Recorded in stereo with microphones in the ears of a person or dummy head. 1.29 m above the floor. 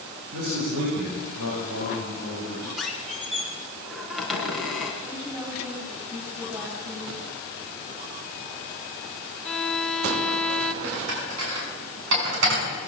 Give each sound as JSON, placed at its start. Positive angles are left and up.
{"t": 0.3, "sound": "a man speaking", "side_deg": -80, "distance_m": 8.5}
{"t": 2.8, "sound": "a squeak", "side_deg": 0, "distance_m": 4.0}
{"t": 5.0, "sound": "a woman speaking", "side_deg": -15, "distance_m": 7.0}
{"t": 9.4, "sound": "a violin", "side_deg": 5, "distance_m": 1.7}
{"t": 10.8, "sound": "dishes clattering", "side_deg": -70, "distance_m": 7.0}